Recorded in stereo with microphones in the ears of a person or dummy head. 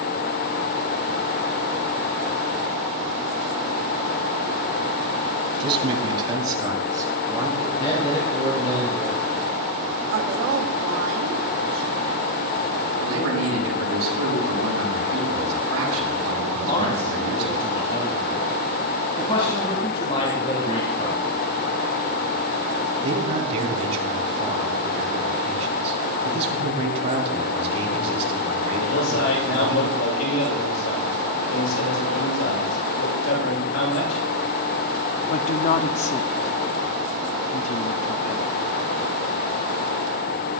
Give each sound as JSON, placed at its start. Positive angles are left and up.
{"t": 5.6, "sound": "a man speaking", "side_deg": -25, "distance_m": 2.0}
{"t": 7.8, "sound": "a man speaking", "side_deg": 40, "distance_m": 2.5}
{"t": 10.1, "sound": "a woman speaking", "side_deg": -75, "distance_m": 1.9}
{"t": 13.0, "sound": "a man speaking", "side_deg": -75, "distance_m": 7.0}
{"t": 16.5, "sound": "a man speaking", "side_deg": 40, "distance_m": 2.0}
{"t": 23.0, "sound": "a man speaking", "side_deg": -30, "distance_m": 4.0}
{"t": 28.8, "sound": "a man speaking", "side_deg": 85, "distance_m": 7.5}
{"t": 35.3, "sound": "a woman speaking", "side_deg": 35, "distance_m": 0.6}